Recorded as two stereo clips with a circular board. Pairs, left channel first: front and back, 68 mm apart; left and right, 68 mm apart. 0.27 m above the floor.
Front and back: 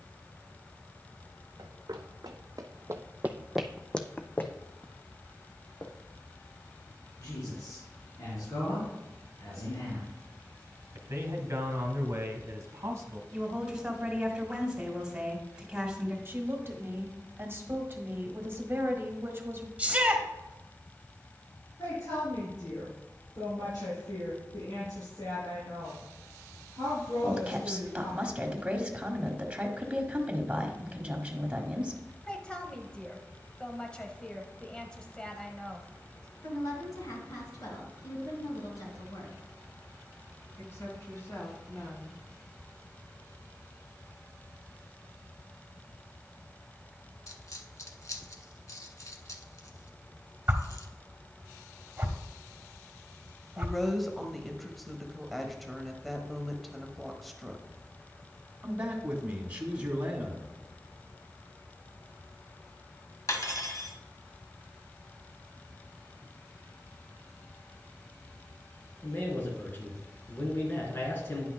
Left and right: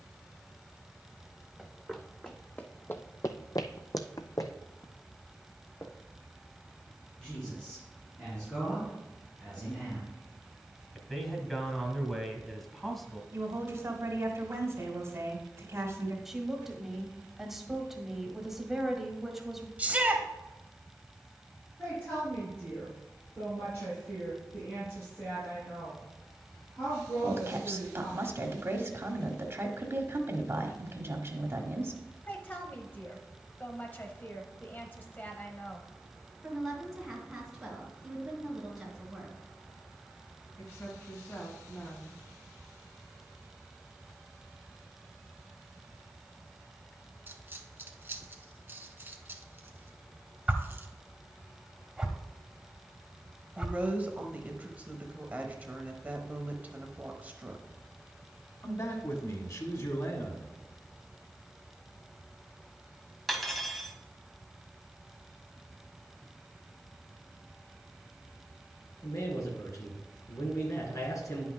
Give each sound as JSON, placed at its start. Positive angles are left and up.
{"t": 1.6, "sound": "running footsteps", "azimuth_deg": 175, "distance_m": 1.0}
{"t": 7.2, "sound": "a man speaking", "azimuth_deg": 15, "distance_m": 4.0}
{"t": 10.9, "sound": "a man speaking", "azimuth_deg": 175, "distance_m": 1.3}
{"t": 13.3, "sound": "a woman speaking", "azimuth_deg": -105, "distance_m": 1.8}
{"t": 16.2, "sound": "a woman speaking", "azimuth_deg": -175, "distance_m": 1.3}
{"t": 19.8, "sound": "a shout", "azimuth_deg": -130, "distance_m": 1.0}
{"t": 21.8, "sound": "a woman speaking", "azimuth_deg": 25, "distance_m": 4.0}
{"t": 27.2, "sound": "a woman speaking", "azimuth_deg": -115, "distance_m": 1.2}
{"t": 32.3, "sound": "a woman speaking", "azimuth_deg": 60, "distance_m": 1.0}
{"t": 36.4, "sound": "a woman speaking", "azimuth_deg": 0, "distance_m": 3.0}
{"t": 40.6, "sound": "a woman speaking", "azimuth_deg": 40, "distance_m": 2.5}
{"t": 47.3, "sound": "a dropped coin", "azimuth_deg": -35, "distance_m": 0.7}
{"t": 50.5, "sound": "a whoosh", "azimuth_deg": -160, "distance_m": 1.0}
{"t": 53.6, "sound": "a woman speaking", "azimuth_deg": -90, "distance_m": 0.9}
{"t": 58.6, "sound": "a man speaking", "azimuth_deg": 110, "distance_m": 1.7}
{"t": 63.3, "sound": "cutlery clinking", "azimuth_deg": 5, "distance_m": 0.9}
{"t": 69.0, "sound": "a man speaking", "azimuth_deg": 55, "distance_m": 2.5}